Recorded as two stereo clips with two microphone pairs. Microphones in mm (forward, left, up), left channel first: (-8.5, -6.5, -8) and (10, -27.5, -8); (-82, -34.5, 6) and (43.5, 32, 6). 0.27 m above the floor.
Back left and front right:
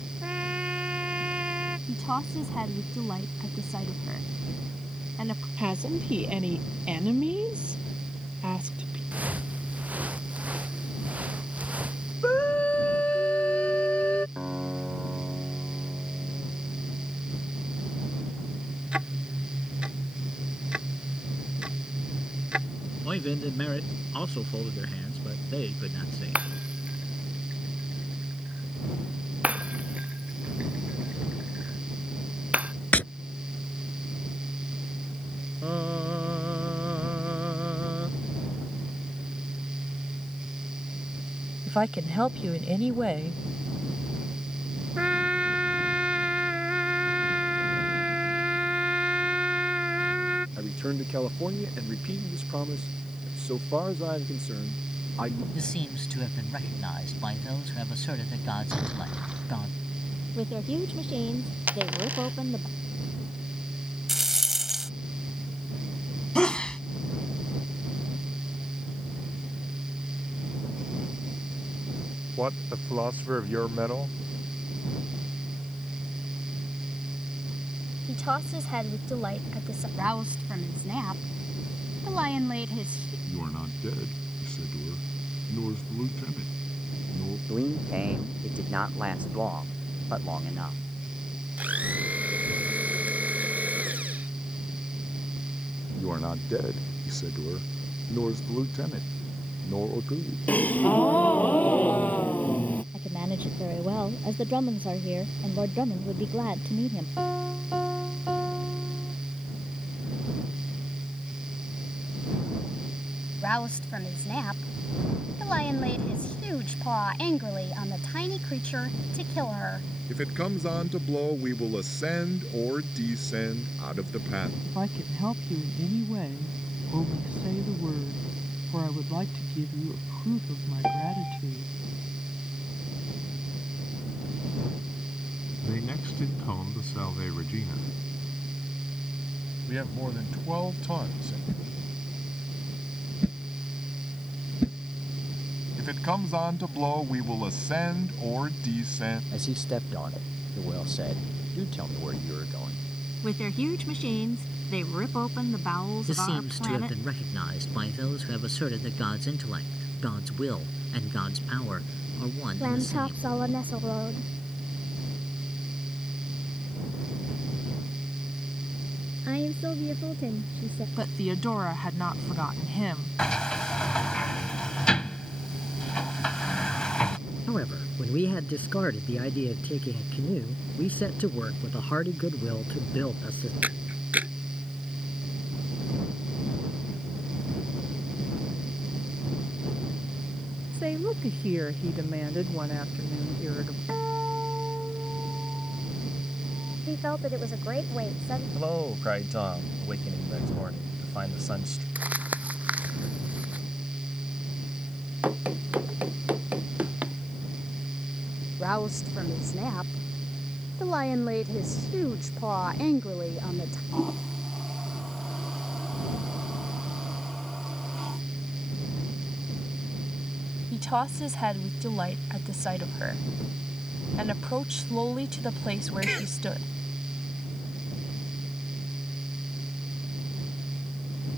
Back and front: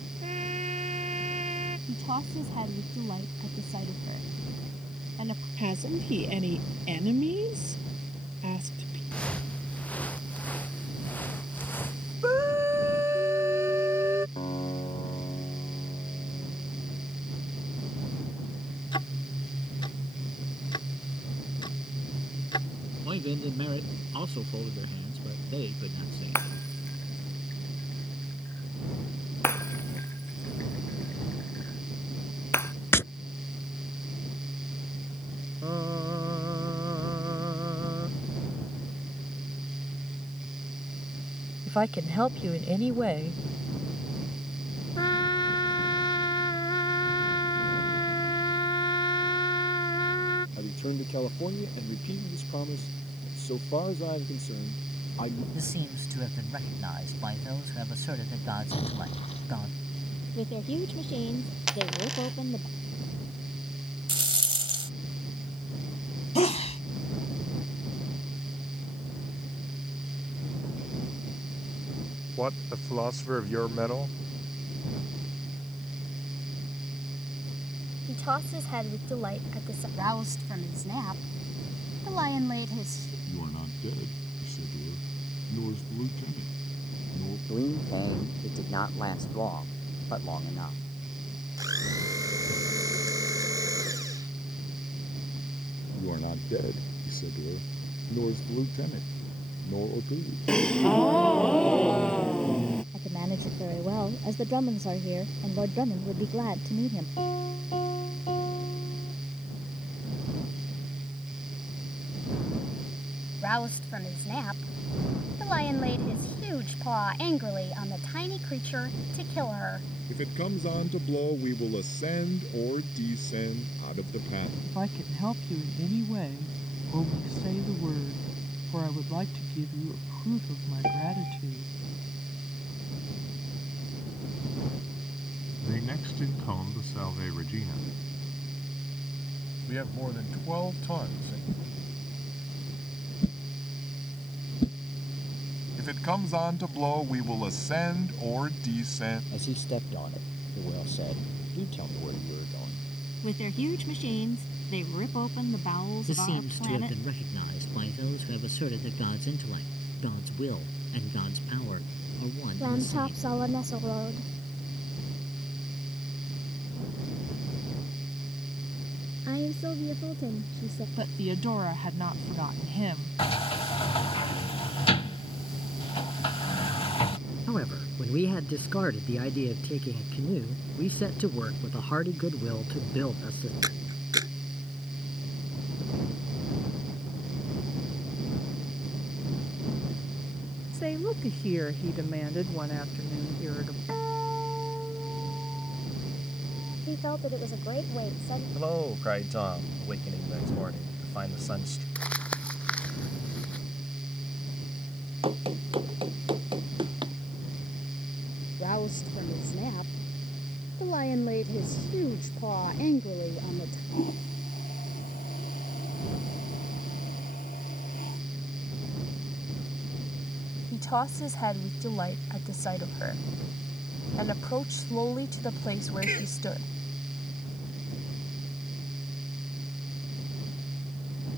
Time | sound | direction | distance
0.2 | a trumpet | 5° right | ?
1.9 | a woman speaking | 50° left | ?
5.6 | a woman speaking | straight ahead | ?
9.1 | footsteps | 70° right | ?
12.2 | a scream | 100° left | ?
14.4 | a guitar | 100° right | ?
18.9 | ticking | 95° right | ?
23.0 | a man speaking | 75° left | ?
26.4 | breaking glass | 80° right | ?
32.9 | tapping | 140° left | ?
35.6 | singing | 35° right | ?
41.7 | a woman speaking | 45° right | ?
45.0 | a trumpet | 95° right | ?
50.6 | a man speaking | 110° right | ?
55.5 | a man speaking | 90° left | ?
58.7 | an explosion | 105° right | ?
60.4 | a woman speaking | 105° right | ?
61.7 | a dropped coin | 60° right | ?
64.1 | a rattle | 15° left | ?
66.3 | a sneeze | 175° right | ?
72.4 | a man speaking | 60° right | ?
78.1 | a woman speaking | 35° right | ?
80.0 | a woman speaking | 30° right | ?
83.3 | a man speaking | 175° right | ?
87.5 | a man speaking | 90° right | ?
91.6 | a blender | 35° right | ?
96.0 | a man speaking | 145° right | ?
100.5 | a gasp | 125° left | ?
102.9 | a woman speaking | 40° right | ?
107.2 | a piano | 110° right | ?
113.4 | a woman speaking | 135° left | ?
120.1 | a man speaking | 125° right | ?
124.7 | a woman speaking | 55° right | ?
130.8 | a piano | 30° left | ?
135.6 | a man speaking | 130° left | ?
139.7 | a man speaking | 80° right | ?
141.5 | a whoosh | 105° right | ?
145.8 | a man speaking | 55° right | ?
149.3 | a man speaking | 115° right | ?
153.2 | a woman speaking | 170° right | ?
156.1 | a man speaking | 155° right | ?
162.6 | a woman speaking | 35° right | ?
169.2 | a woman speaking | 35° right | ?
171.0 | a woman speaking | 35° left | ?
173.2 | a sliding door | 175° right | ?
177.5 | a man speaking | 130° left | ?
183.6 | a camera shutter | 35° right | ?
190.7 | a woman speaking | 65° right | ?
193.9 | a guitar | 55° right | ?
196.9 | a woman speaking | 100° right | ?
198.6 | a man speaking | 65° right | ?
201.9 | crumpling | 70° right | ?
205.2 | running footsteps | 20° right | ?
208.6 | a woman speaking | 130° right | ?
213.9 | a toilet flushing | 150° right | ?
220.7 | a woman speaking | 100° right | ?
226.0 | a cough | 135° right | ?